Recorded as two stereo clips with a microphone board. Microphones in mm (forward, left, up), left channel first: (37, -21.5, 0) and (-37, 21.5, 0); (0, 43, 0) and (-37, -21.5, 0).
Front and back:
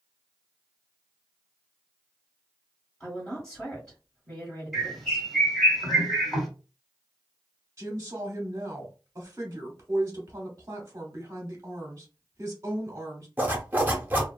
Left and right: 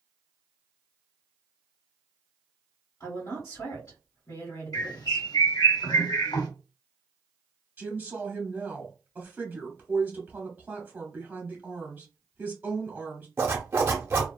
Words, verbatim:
I will not swear it, reiterated the witness. Jim saw him now, a figure poised upon a platform behind the arms, his own arms.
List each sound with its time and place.
3.0 s a woman speaking: 40° left, 1.6 m
4.7 s a bird: 60° left, 1.1 m
7.8 s a woman speaking: 170° right, 0.9 m
13.4 s a zipper: 155° right, 0.7 m